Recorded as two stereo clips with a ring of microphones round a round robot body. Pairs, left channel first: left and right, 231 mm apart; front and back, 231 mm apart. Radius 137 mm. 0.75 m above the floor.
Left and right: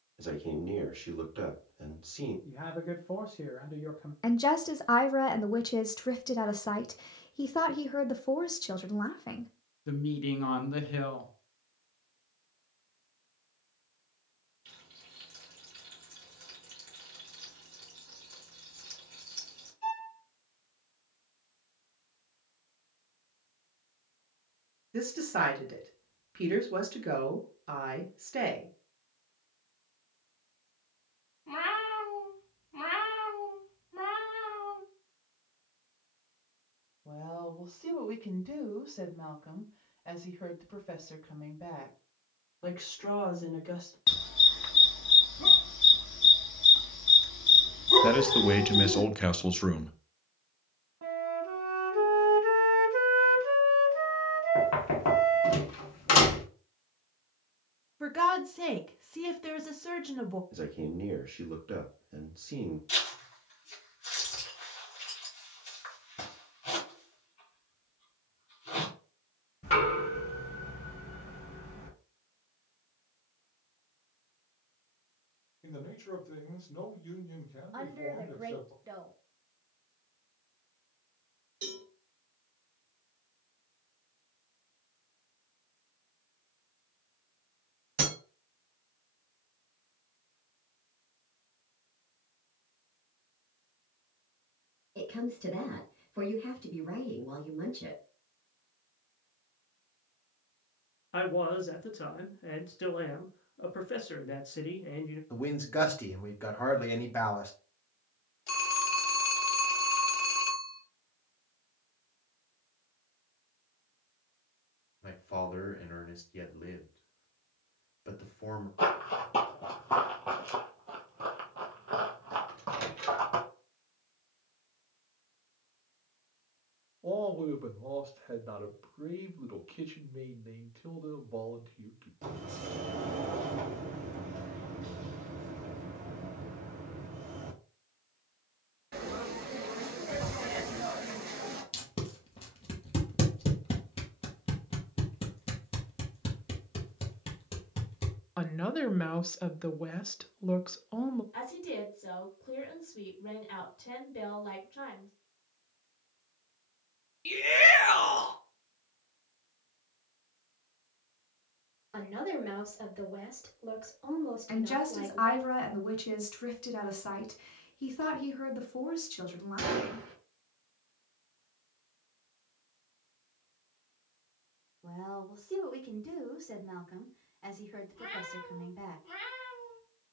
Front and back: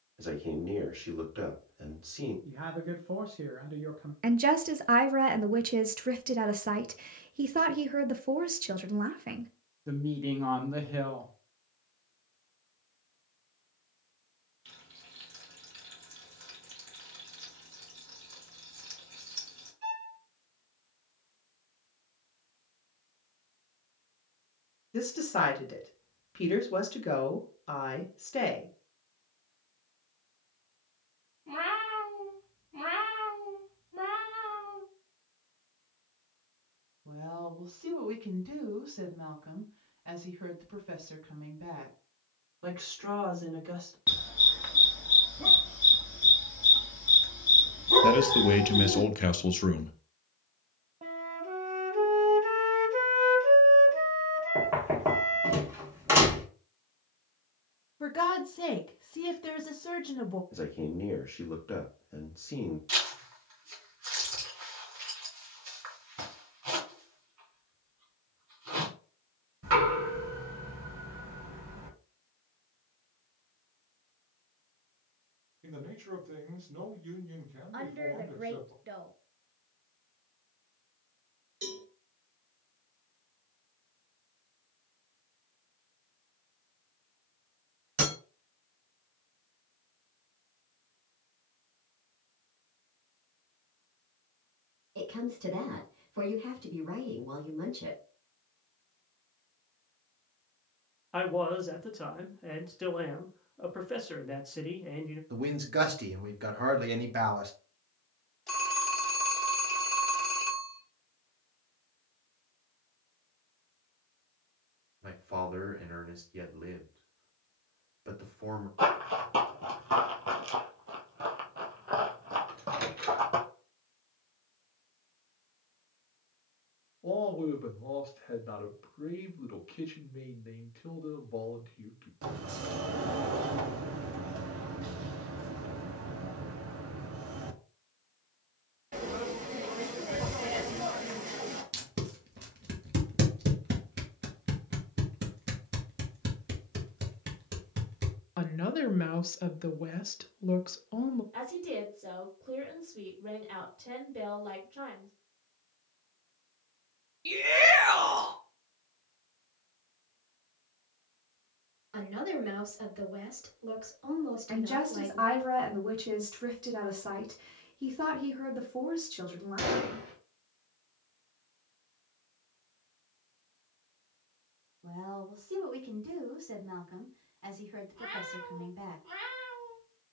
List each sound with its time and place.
0.2 s a man speaking: 160° right, 3 m
2.5 s a man speaking: 165° left, 0.8 m
4.2 s a woman speaking: 155° left, 0.5 m
9.9 s a woman speaking: 105° left, 0.9 m
14.7 s frying: 145° right, 3.5 m
19.8 s a violin: 160° left, 3 m
24.9 s a woman speaking: 55° right, 1.3 m
31.5 s a cat meowing: 115° left, 1.3 m
37.0 s a woman speaking: 170° left, 3.5 m
42.6 s a woman speaking: 170° left, 3 m
44.1 s a dog barking: 95° left, 1.2 m
48.0 s a man speaking: 5° left, 0.7 m
51.0 s a flute: 125° right, 0.9 m
54.5 s knocking: 100° left, 1.2 m
58.0 s a woman speaking: 5° right, 0.8 m
60.5 s a man speaking: 70° right, 1.0 m
62.9 s a zipper: 155° left, 2.5 m
69.6 s knocking: 155° left, 3 m
75.6 s a man speaking: 165° left, 1.6 m
77.7 s a woman speaking: 160° right, 0.6 m
81.6 s a cowbell: 145° right, 3 m
88.0 s breaking glass: 150° right, 2.5 m
95.0 s a woman speaking: 170° right, 3 m
101.1 s a man speaking: 90° left, 1.2 m
105.3 s a man speaking: 165° left, 1.3 m
108.5 s a phone ringing: 90° left, 1.2 m
115.0 s a man speaking: 135° left, 1.8 m
118.8 s running footsteps: 135° left, 1.3 m; by 123.5 s 115° right, 2 m
122.5 s a microwave: 135° right, 1.2 m
127.0 s a man speaking: 35° right, 1.2 m
132.2 s a sliding door: 155° right, 0.6 m
138.9 s frying: 130° right, 1.1 m
141.7 s tape being pulled: 150° left, 1.1 m
148.4 s a woman speaking: 5° left, 0.7 m
151.3 s a woman speaking: 130° left, 2 m
157.2 s a shout: 120° left, 1.1 m
161.9 s a woman speaking: 170° right, 3.5 m
164.5 s a woman speaking: 105° left, 1.6 m
169.6 s a gunshot: 135° right, 2.5 m
174.8 s a woman speaking: 175° left, 2.5 m
177.9 s a cat meowing: 160° left, 2.5 m